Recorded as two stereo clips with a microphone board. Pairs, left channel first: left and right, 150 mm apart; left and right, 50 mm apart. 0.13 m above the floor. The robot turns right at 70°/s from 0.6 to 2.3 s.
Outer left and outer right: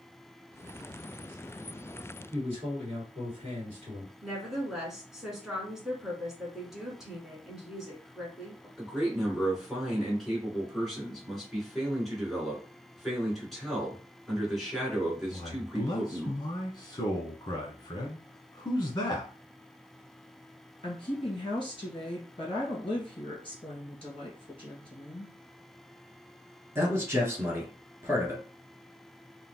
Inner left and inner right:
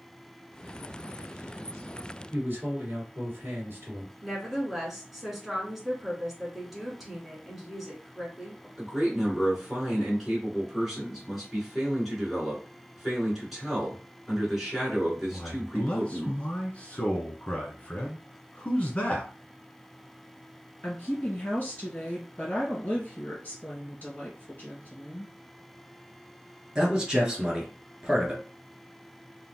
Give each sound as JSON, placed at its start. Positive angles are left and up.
{"t": 2.3, "sound": "a man speaking", "side_deg": -45, "distance_m": 1.9}
{"t": 4.2, "sound": "a woman speaking", "side_deg": -5, "distance_m": 1.3}
{"t": 8.8, "sound": "a man speaking", "side_deg": 0, "distance_m": 2.0}
{"t": 15.3, "sound": "a man speaking", "side_deg": 30, "distance_m": 1.2}
{"t": 20.8, "sound": "a woman speaking", "side_deg": 35, "distance_m": 2.0}
{"t": 26.8, "sound": "a man speaking", "side_deg": -15, "distance_m": 1.7}